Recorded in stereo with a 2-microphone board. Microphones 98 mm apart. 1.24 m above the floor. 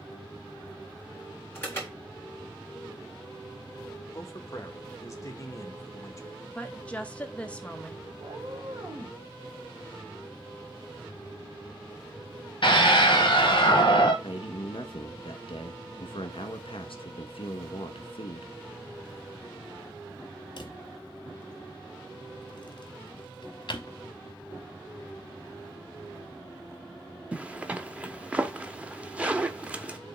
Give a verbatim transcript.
Hope for Prayer is digging in for the winter. But just at this moment. I had eaten nothing that day, and for an hour past had been feeling a want of food.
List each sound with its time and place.
1.6 s an alarm: 25° left (ahead or behind), 3.5 m
4.1 s a man speaking: 35° left (ahead or behind), 1.5 m
6.5 s a woman speaking: 15° left (ahead or behind), 1.2 m
8.2 s a cat meowing: 60° right (ahead or behind), 2 m
12.6 s a scream: 60° left (ahead or behind), 1.1 m
14.2 s a man speaking: 70° left (ahead or behind), 1.3 m
20.6 s a drawer: 55° left (ahead or behind), 1.2 m
27.3 s a zipper: 15° right (ahead or behind), 0.8 m